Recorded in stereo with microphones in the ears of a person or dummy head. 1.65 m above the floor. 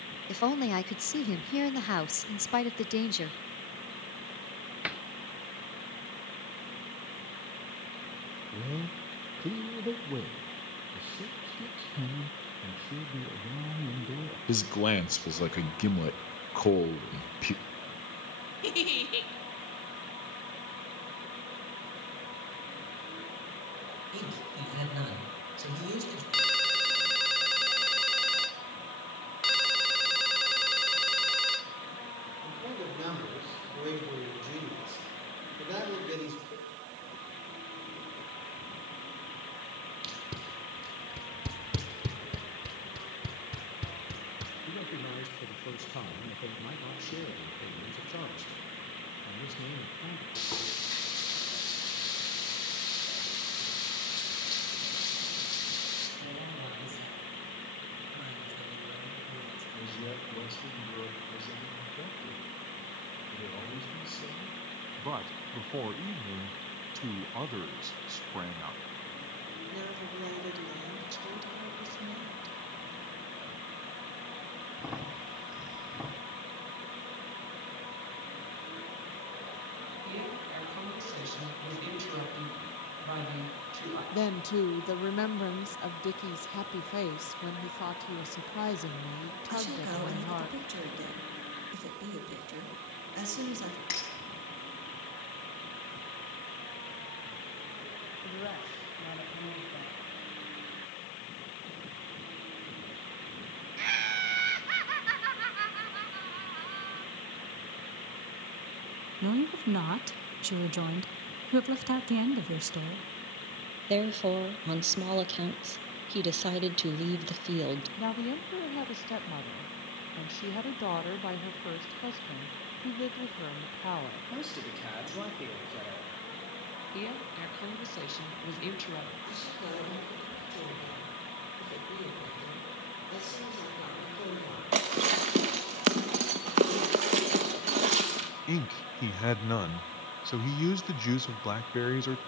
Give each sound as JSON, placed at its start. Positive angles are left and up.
{"t": 0.3, "sound": "a woman speaking", "side_deg": 50, "distance_m": 0.5}
{"t": 4.8, "sound": "a cupboard door", "side_deg": -5, "distance_m": 1.2}
{"t": 8.5, "sound": "a man speaking", "side_deg": -10, "distance_m": 1.0}
{"t": 14.5, "sound": "a man speaking", "side_deg": 40, "distance_m": 0.8}
{"t": 18.6, "sound": "a giggle", "side_deg": 75, "distance_m": 1.2}
{"t": 24.1, "sound": "a man speaking", "side_deg": -85, "distance_m": 7.0}
{"t": 26.3, "sound": "a ringtone", "side_deg": 5, "distance_m": 0.6}
{"t": 32.4, "sound": "a man speaking", "side_deg": -30, "distance_m": 5.5}
{"t": 36.5, "sound": "a cowbell", "side_deg": 40, "distance_m": 3.0}
{"t": 40.0, "sound": "tape being pulled", "side_deg": -20, "distance_m": 1.4}
{"t": 44.7, "sound": "a man speaking", "side_deg": 65, "distance_m": 1.8}
{"t": 50.4, "sound": "frying", "side_deg": 25, "distance_m": 5.0}
{"t": 56.2, "sound": "a man speaking", "side_deg": -70, "distance_m": 8.5}
{"t": 59.7, "sound": "a man speaking", "side_deg": 30, "distance_m": 2.5}
{"t": 65.0, "sound": "a man speaking", "side_deg": -15, "distance_m": 0.5}
{"t": 69.7, "sound": "a woman speaking", "side_deg": -55, "distance_m": 4.0}
{"t": 74.8, "sound": "a crack", "side_deg": 0, "distance_m": 2.5}
{"t": 80.0, "sound": "a woman speaking", "side_deg": -65, "distance_m": 9.5}
{"t": 84.1, "sound": "a woman speaking", "side_deg": 80, "distance_m": 0.6}
{"t": 89.5, "sound": "a woman speaking", "side_deg": -60, "distance_m": 3.5}
{"t": 93.9, "sound": "breaking glass", "side_deg": 50, "distance_m": 6.0}
{"t": 98.2, "sound": "a man speaking", "side_deg": 55, "distance_m": 2.0}
{"t": 103.8, "sound": "laughter", "side_deg": -45, "distance_m": 0.8}
{"t": 109.2, "sound": "a woman speaking", "side_deg": -70, "distance_m": 0.8}
{"t": 113.9, "sound": "a woman speaking", "side_deg": -35, "distance_m": 0.7}
{"t": 118.0, "sound": "a woman speaking", "side_deg": 60, "distance_m": 0.7}
{"t": 124.3, "sound": "a man speaking", "side_deg": -5, "distance_m": 3.0}
{"t": 126.9, "sound": "a woman speaking", "side_deg": 45, "distance_m": 2.0}
{"t": 129.2, "sound": "a woman speaking", "side_deg": 85, "distance_m": 6.5}
{"t": 134.7, "sound": "dishes clattering", "side_deg": -35, "distance_m": 1.1}
{"t": 138.5, "sound": "a man speaking", "side_deg": 25, "distance_m": 0.5}